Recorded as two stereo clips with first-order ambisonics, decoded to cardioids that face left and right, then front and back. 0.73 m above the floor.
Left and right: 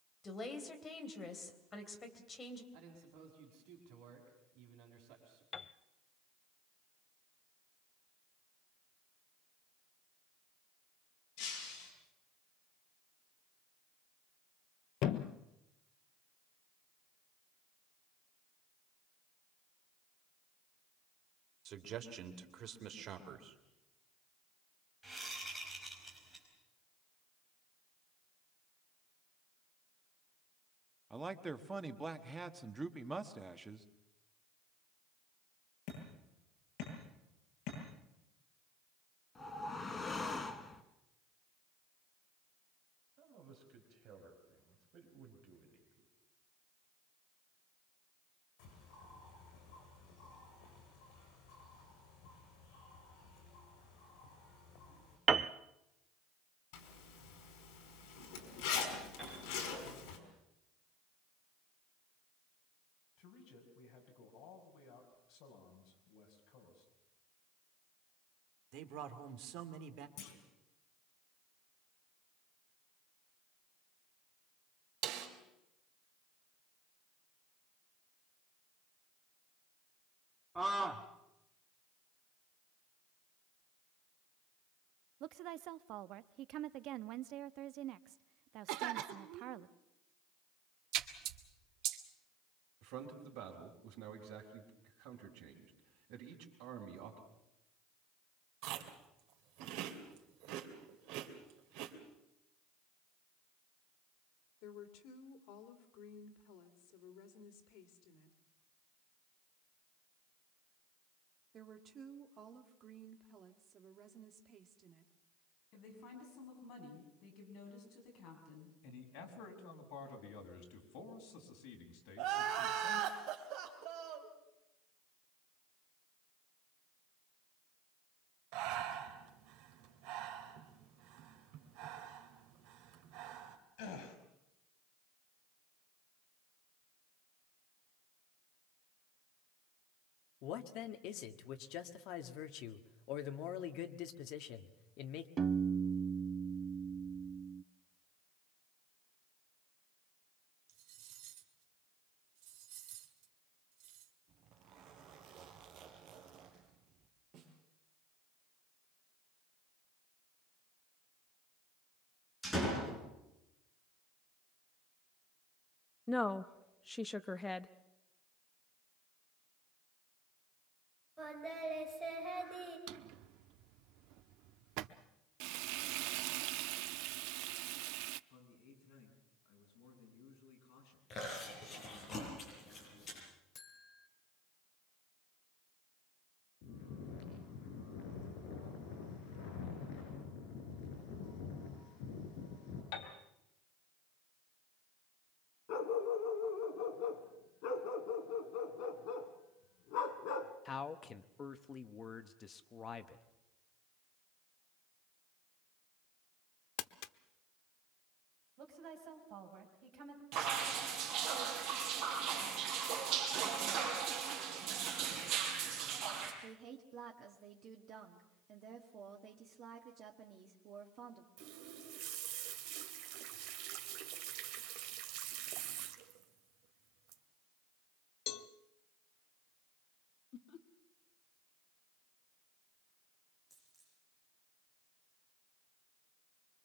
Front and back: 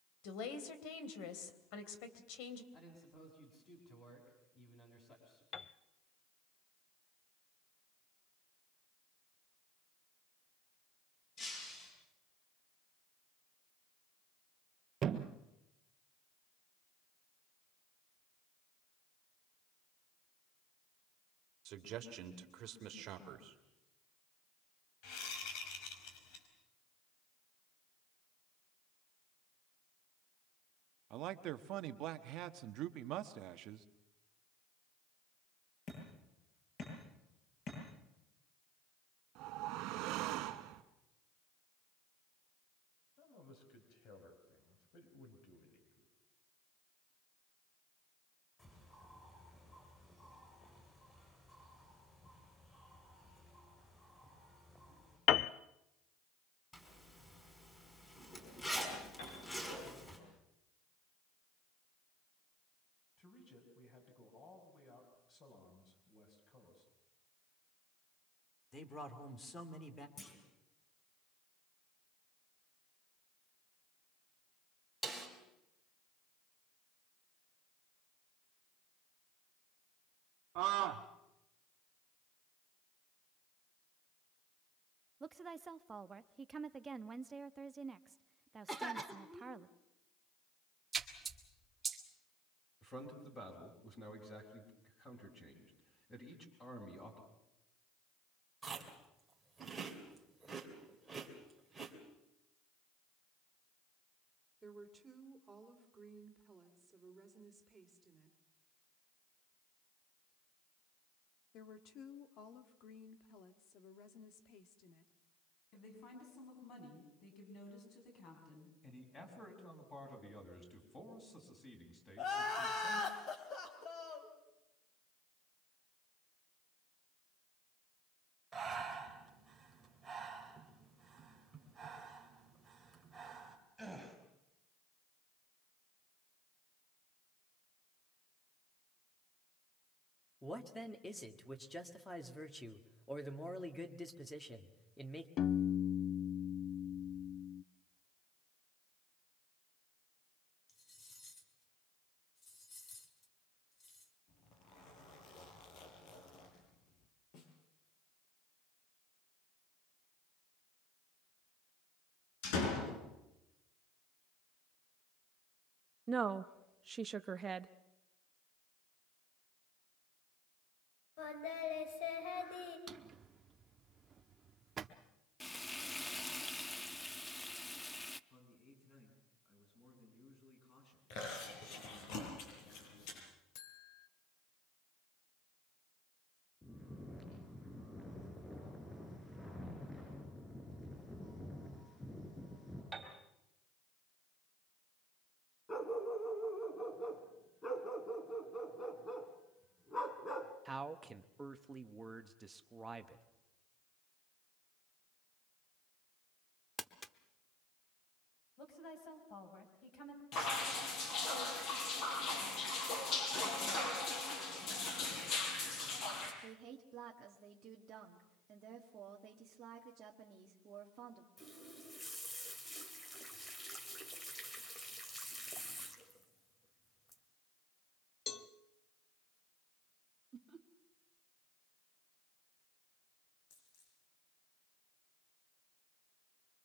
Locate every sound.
0.2 s a woman speaking: 20° left, 3 m
2.7 s a man speaking: 65° right, 4.5 m
5.5 s a piano: 40° left, 0.6 m
11.4 s breaking glass: 60° left, 7 m
15.0 s a thud: 120° left, 1.3 m
21.6 s a man speaking: 140° right, 2.5 m
25.0 s a whoosh: 5° right, 5 m
31.1 s a man speaking: 165° right, 1.1 m
35.9 s hammering: 55° left, 10 m
39.4 s a whoosh: 160° left, 1.3 m
43.2 s a man speaking: 40° right, 5 m
48.6 s a bird: 75° left, 8 m
55.3 s a piano: 30° right, 0.6 m
56.7 s a zipper: 80° left, 5 m
59.2 s a piano: straight ahead, 9.5 m
63.2 s a man speaking: 60° left, 5.5 m
68.7 s a man speaking: 70° right, 2.5 m
70.2 s a clunk: 65° left, 4 m
75.0 s a snare drum: 85° right, 4 m
80.5 s a scream: 170° right, 0.9 m
85.2 s a woman speaking: 110° right, 0.7 m
88.7 s a cough: 90° right, 3 m
90.9 s a splash: 110° right, 1.9 m
92.8 s a man speaking: 75° right, 4 m
98.6 s chewing: 100° right, 3 m
104.6 s a woman speaking: 105° left, 2.5 m
111.5 s a woman speaking: 35° right, 1.8 m
115.7 s a woman speaking: 50° left, 6.5 m
118.8 s a man speaking: 75° left, 5 m
122.2 s crying: 55° right, 3.5 m
128.5 s breathing: 105° right, 2.5 m
133.8 s a gasp: 90° left, 4.5 m
140.4 s a man speaking: 85° left, 1.5 m
145.4 s a piano: 35° right, 0.6 m
150.7 s cutlery clinking: 75° right, 1.8 m
154.3 s a zipper: 45° right, 3.5 m
157.3 s a snare drum: 40° right, 5 m
162.4 s a door slam: 5° left, 6.5 m
166.1 s a woman speaking: 160° left, 0.5 m
171.2 s singing: 10° right, 4 m
172.9 s a drawer: 115° right, 0.8 m
175.4 s frying: 85° right, 0.5 m
178.3 s a man speaking: 60° left, 7 m
181.1 s chewing: 25° left, 8.5 m
183.6 s a buzzer: 25° left, 1.4 m
186.6 s snoring: 80° left, 7.5 m
192.9 s a piano: 100° left, 3.5 m
195.7 s a dog barking: 75° left, 1.9 m
200.7 s a man speaking: 120° left, 1.0 m
206.8 s crumpling: 80° left, 0.8 m
208.6 s a woman speaking: 50° right, 5.5 m
210.3 s dripping: 50° right, 5 m
216.4 s a woman speaking: 130° right, 1.6 m
221.4 s a running tap: 85° right, 1.9 m
228.3 s a cowbell: 65° left, 0.8 m
230.3 s laughter: 120° left, 1.8 m
233.5 s a dropped coin: 5° right, 9.5 m